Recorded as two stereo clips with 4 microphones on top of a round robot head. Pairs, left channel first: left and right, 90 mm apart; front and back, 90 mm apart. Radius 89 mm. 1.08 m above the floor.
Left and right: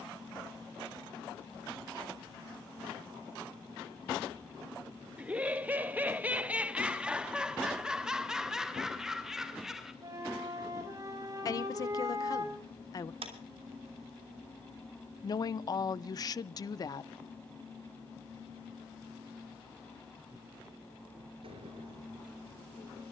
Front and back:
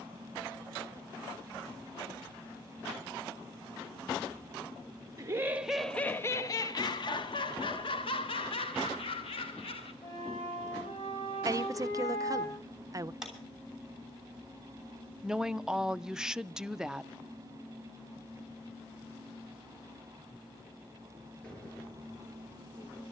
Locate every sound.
5.2 s laughter: 155° right, 0.8 m; by 9.9 s 5° right, 3 m
10.0 s a flute: 40° right, 4.5 m
11.4 s a woman speaking: 135° left, 0.6 m
13.2 s a clap: 95° right, 3 m
15.2 s a woman speaking: 100° left, 0.6 m
21.4 s an explosion: 80° right, 4.5 m